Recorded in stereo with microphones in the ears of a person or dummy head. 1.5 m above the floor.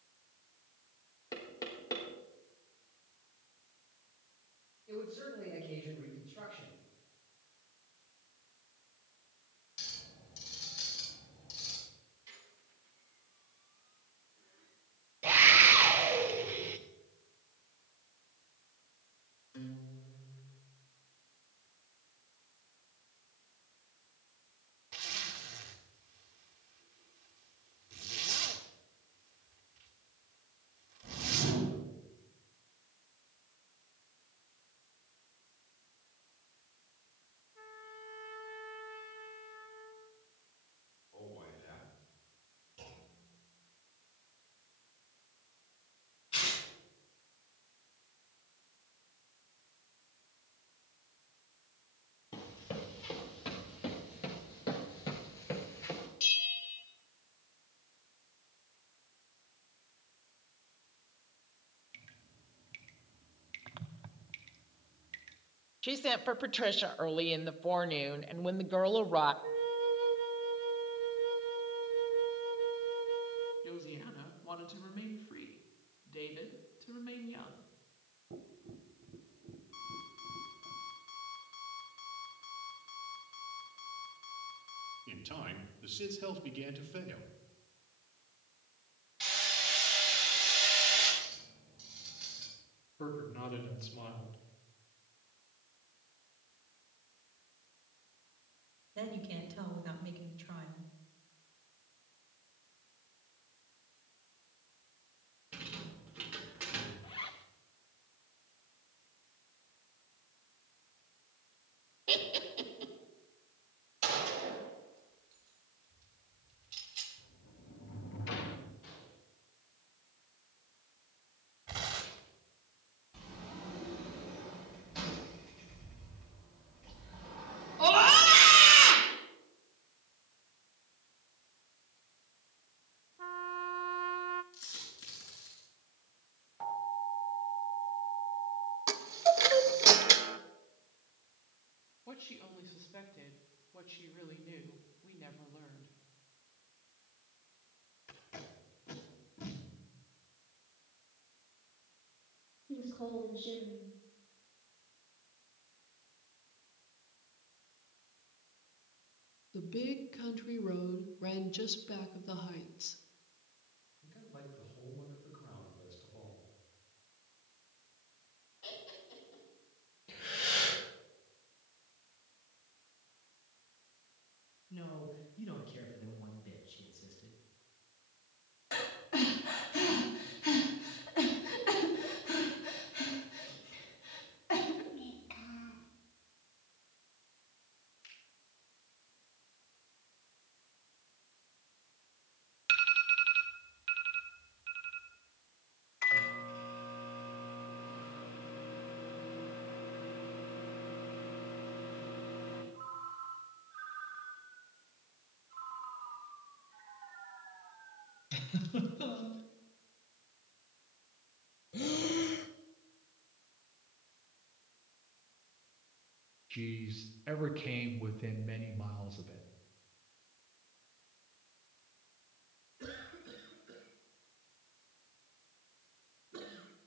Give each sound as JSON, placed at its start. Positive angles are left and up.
{"t": 1.3, "sound": "knocking", "side_deg": 20, "distance_m": 3.5}
{"t": 4.9, "sound": "a man speaking", "side_deg": -5, "distance_m": 7.5}
{"t": 9.8, "sound": "a clink", "side_deg": 60, "distance_m": 4.5}
{"t": 12.3, "sound": "a squeak", "side_deg": -20, "distance_m": 9.0}
{"t": 15.2, "sound": "a scream", "side_deg": -15, "distance_m": 1.3}
{"t": 19.5, "sound": "a guitar", "side_deg": 90, "distance_m": 5.0}
{"t": 24.9, "sound": "a zipper", "side_deg": -40, "distance_m": 1.4}
{"t": 31.0, "sound": "a whoosh", "side_deg": -50, "distance_m": 5.0}
{"t": 37.5, "sound": "a trumpet", "side_deg": 55, "distance_m": 4.0}
{"t": 41.1, "sound": "a man speaking", "side_deg": 85, "distance_m": 9.0}
{"t": 42.8, "sound": "a clunk", "side_deg": -55, "distance_m": 7.0}
{"t": 46.3, "sound": "tearing paper", "side_deg": 30, "distance_m": 6.0}
{"t": 52.3, "sound": "running footsteps", "side_deg": 25, "distance_m": 2.5}
{"t": 56.2, "sound": "a bell", "side_deg": 75, "distance_m": 1.2}
{"t": 61.9, "sound": "dripping", "side_deg": -30, "distance_m": 0.7}
{"t": 65.8, "sound": "a woman speaking", "side_deg": 0, "distance_m": 0.7}
{"t": 69.4, "sound": "a flute", "side_deg": -80, "distance_m": 1.5}
{"t": 73.6, "sound": "a woman speaking", "side_deg": 35, "distance_m": 2.0}
{"t": 78.3, "sound": "tapping", "side_deg": -75, "distance_m": 1.3}
{"t": 79.7, "sound": "an alarm clock", "side_deg": 80, "distance_m": 4.0}
{"t": 85.1, "sound": "a man speaking", "side_deg": -40, "distance_m": 2.5}
{"t": 89.2, "sound": "hammering", "side_deg": 0, "distance_m": 8.5}
{"t": 91.2, "sound": "a clink", "side_deg": -10, "distance_m": 7.0}
{"t": 93.0, "sound": "a man speaking", "side_deg": 50, "distance_m": 4.0}
{"t": 99.0, "sound": "a woman speaking", "side_deg": -60, "distance_m": 5.0}
{"t": 105.5, "sound": "a rattle", "side_deg": -10, "distance_m": 2.5}
{"t": 107.0, "sound": "a zipper", "side_deg": 30, "distance_m": 0.8}
{"t": 112.1, "sound": "laughter", "side_deg": -45, "distance_m": 2.5}
{"t": 114.0, "sound": "a gunshot", "side_deg": -40, "distance_m": 5.0}
{"t": 117.2, "sound": "a sliding door", "side_deg": 65, "distance_m": 1.5}
{"t": 118.8, "sound": "an explosion", "side_deg": 65, "distance_m": 5.5}
{"t": 121.7, "sound": "tearing paper", "side_deg": -25, "distance_m": 1.5}
{"t": 123.1, "sound": "a sliding door", "side_deg": 0, "distance_m": 9.0}
{"t": 127.8, "sound": "a scream", "side_deg": -85, "distance_m": 2.0}
{"t": 133.2, "sound": "a trumpet", "side_deg": -30, "distance_m": 0.5}
{"t": 134.5, "sound": "a dropped coin", "side_deg": 80, "distance_m": 6.5}
{"t": 136.6, "sound": "an alarm", "side_deg": -10, "distance_m": 9.5}
{"t": 138.9, "sound": "a chime", "side_deg": -20, "distance_m": 0.8}
{"t": 142.1, "sound": "a woman speaking", "side_deg": 15, "distance_m": 2.0}
{"t": 148.1, "sound": "tape being pulled", "side_deg": 50, "distance_m": 1.7}
{"t": 152.7, "sound": "a woman speaking", "side_deg": 15, "distance_m": 3.5}
{"t": 159.5, "sound": "a woman speaking", "side_deg": 60, "distance_m": 1.2}
{"t": 164.0, "sound": "a man speaking", "side_deg": 65, "distance_m": 6.5}
{"t": 168.6, "sound": "laughter", "side_deg": 80, "distance_m": 7.5}
{"t": 170.1, "sound": "breathing", "side_deg": 60, "distance_m": 7.5}
{"t": 174.7, "sound": "a man speaking", "side_deg": 80, "distance_m": 2.5}
{"t": 178.7, "sound": "breathing", "side_deg": 60, "distance_m": 2.0}
{"t": 184.9, "sound": "a child speaking", "side_deg": 40, "distance_m": 1.6}
{"t": 188.0, "sound": "a finger snap", "side_deg": 85, "distance_m": 7.0}
{"t": 192.7, "sound": "an alarm", "side_deg": -30, "distance_m": 1.9}
{"t": 196.0, "sound": "a microwave", "side_deg": 55, "distance_m": 2.0}
{"t": 202.7, "sound": "a ringtone", "side_deg": -45, "distance_m": 4.5}
{"t": 208.3, "sound": "a giggle", "side_deg": 40, "distance_m": 1.6}
{"t": 211.7, "sound": "breathing", "side_deg": 50, "distance_m": 0.6}
{"t": 216.5, "sound": "a man speaking", "side_deg": -5, "distance_m": 1.4}
{"t": 222.8, "sound": "a cough", "side_deg": -75, "distance_m": 4.0}